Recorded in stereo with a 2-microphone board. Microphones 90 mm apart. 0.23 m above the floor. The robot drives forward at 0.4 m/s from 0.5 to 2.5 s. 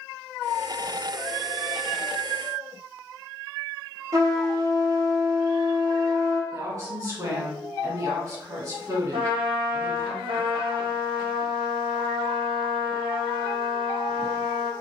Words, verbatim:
The oxen swam, and the ox carts floated, and the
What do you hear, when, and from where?
4.1 s a trumpet: 30° right (ahead or behind), 1.0 m
6.5 s a woman speaking: 35° right (ahead or behind), 1.5 m
9.1 s a trumpet: 70° right (ahead or behind), 1.1 m